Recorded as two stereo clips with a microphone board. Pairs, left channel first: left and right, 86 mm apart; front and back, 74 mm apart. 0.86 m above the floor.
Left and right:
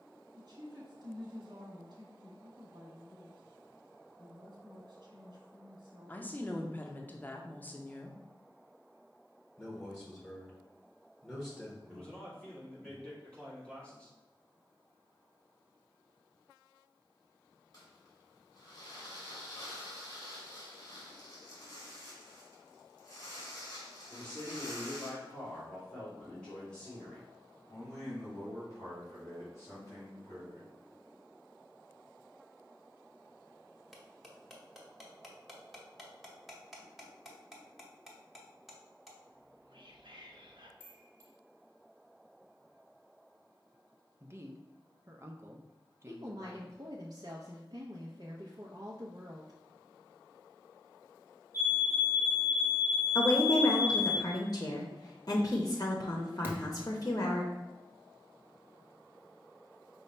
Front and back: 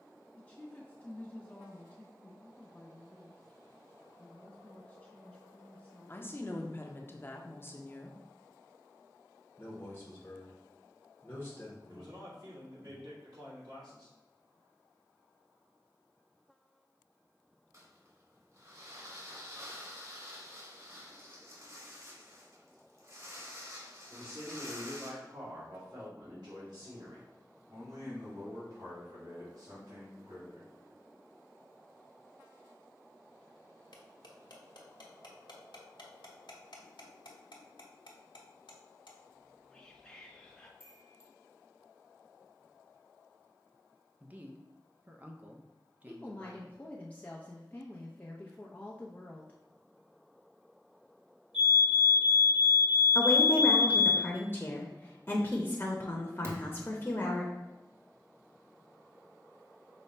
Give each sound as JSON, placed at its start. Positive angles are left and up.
{"t": 0.3, "sound": "a woman speaking", "azimuth_deg": -70, "distance_m": 1.7}
{"t": 6.1, "sound": "a woman speaking", "azimuth_deg": 35, "distance_m": 0.6}
{"t": 9.6, "sound": "a man speaking", "azimuth_deg": 10, "distance_m": 1.1}
{"t": 11.9, "sound": "a man speaking", "azimuth_deg": 165, "distance_m": 1.9}
{"t": 17.7, "sound": "crumpling", "azimuth_deg": 135, "distance_m": 1.7}
{"t": 24.1, "sound": "a man speaking", "azimuth_deg": 170, "distance_m": 2.0}
{"t": 27.7, "sound": "a man speaking", "azimuth_deg": 145, "distance_m": 2.0}
{"t": 33.9, "sound": "cutlery clinking", "azimuth_deg": 0, "distance_m": 1.0}
{"t": 39.3, "sound": "whispering", "azimuth_deg": -80, "distance_m": 0.6}
{"t": 40.8, "sound": "a chime", "azimuth_deg": -45, "distance_m": 1.4}
{"t": 44.2, "sound": "a man speaking", "azimuth_deg": -130, "distance_m": 0.5}
{"t": 46.0, "sound": "a woman speaking", "azimuth_deg": -70, "distance_m": 0.7}
{"t": 51.5, "sound": "a fire alarm", "azimuth_deg": -105, "distance_m": 1.6}
{"t": 53.1, "sound": "a woman speaking", "azimuth_deg": 55, "distance_m": 0.7}
{"t": 56.4, "sound": "a thud", "azimuth_deg": -145, "distance_m": 1.1}